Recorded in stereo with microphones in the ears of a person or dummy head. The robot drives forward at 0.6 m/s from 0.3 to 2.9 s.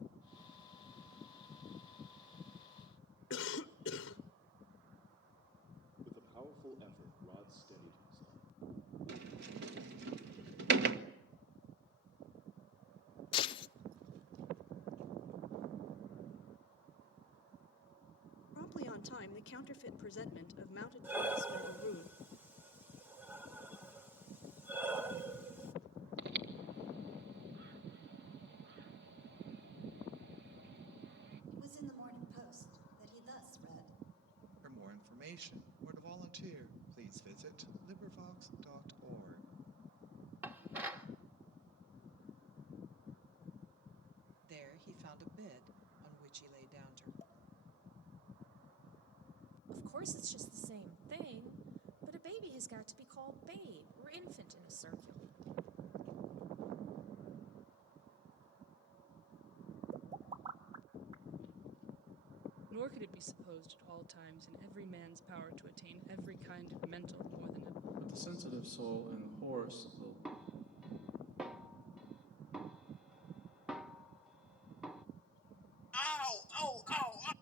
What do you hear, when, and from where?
3.3 s a cough: 60° left (ahead or behind), 0.8 m
6.0 s a man speaking: 30° right (ahead or behind), 3 m
9.1 s a sliding door: 60° right (ahead or behind), 1.8 m
13.3 s a gunshot: 30° left (ahead or behind), 0.6 m
18.6 s a woman speaking: 55° left (ahead or behind), 0.9 m
21.0 s breathing: 10° right (ahead or behind), 0.8 m
26.2 s breathing: 60° right (ahead or behind), 1.7 m
31.5 s a woman speaking: 75° right (ahead or behind), 6 m
34.6 s a woman speaking: 65° right (ahead or behind), 1.6 m
40.4 s dishes clattering: 10° right (ahead or behind), 1.6 m
44.4 s a woman speaking: 60° right (ahead or behind), 1.4 m
47.2 s a pop: 15° left (ahead or behind), 5.5 m
49.7 s a woman speaking: 60° right (ahead or behind), 1.3 m
59.9 s a pop: 35° right (ahead or behind), 1.8 m
62.7 s a woman speaking: 55° right (ahead or behind), 0.8 m
68.0 s a man speaking: 45° right (ahead or behind), 2.5 m
70.2 s a snare drum: centre (ahead or behind), 0.9 m
75.9 s a shout: 5° left (ahead or behind), 0.5 m